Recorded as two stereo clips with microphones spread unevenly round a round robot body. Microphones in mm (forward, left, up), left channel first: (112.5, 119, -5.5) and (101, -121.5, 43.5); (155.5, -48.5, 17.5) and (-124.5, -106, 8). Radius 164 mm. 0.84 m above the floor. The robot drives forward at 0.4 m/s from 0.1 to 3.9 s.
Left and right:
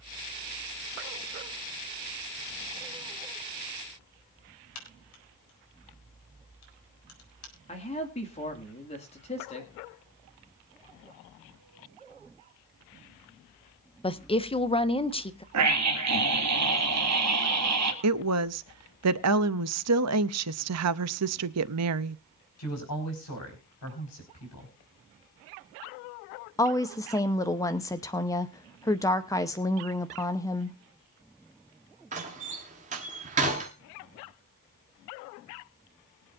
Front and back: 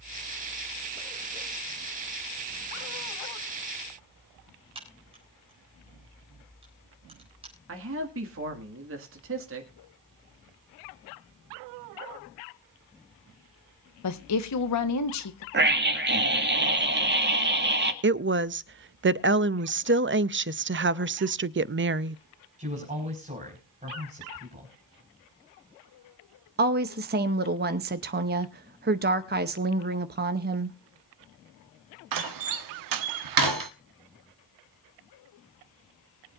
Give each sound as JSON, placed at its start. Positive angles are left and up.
{"t": 4.8, "sound": "a crack", "azimuth_deg": 120, "distance_m": 4.0}
{"t": 7.7, "sound": "a man speaking", "azimuth_deg": 145, "distance_m": 1.9}
{"t": 14.0, "sound": "a woman speaking", "azimuth_deg": 30, "distance_m": 1.3}
{"t": 15.5, "sound": "a scream", "azimuth_deg": -120, "distance_m": 1.8}
{"t": 18.0, "sound": "a woman speaking", "azimuth_deg": -120, "distance_m": 0.5}
{"t": 22.6, "sound": "a man speaking", "azimuth_deg": 120, "distance_m": 5.0}
{"t": 26.6, "sound": "a woman speaking", "azimuth_deg": 150, "distance_m": 0.7}
{"t": 32.1, "sound": "a door slam", "azimuth_deg": -165, "distance_m": 1.1}